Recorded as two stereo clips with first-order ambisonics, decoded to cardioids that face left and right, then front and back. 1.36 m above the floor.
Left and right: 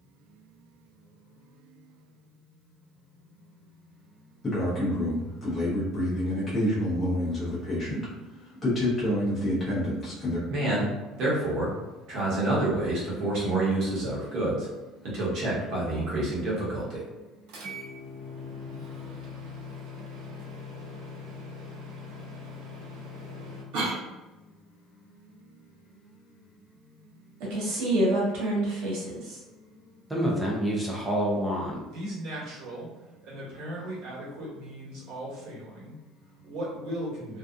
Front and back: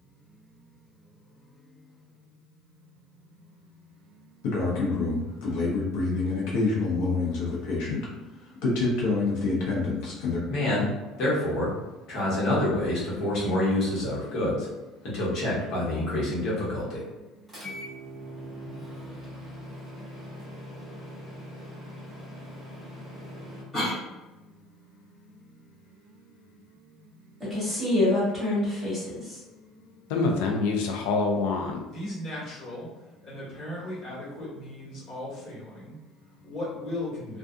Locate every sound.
4.4 s a man speaking: 15° left, 0.8 m
10.5 s a man speaking: 50° right, 1.2 m
17.5 s a microwave: 95° right, 1.0 m
23.7 s a cough: 70° right, 0.8 m
27.4 s a woman speaking: 90° right, 1.2 m
30.1 s a man speaking: 5° right, 0.6 m
31.9 s a man speaking: 60° right, 1.3 m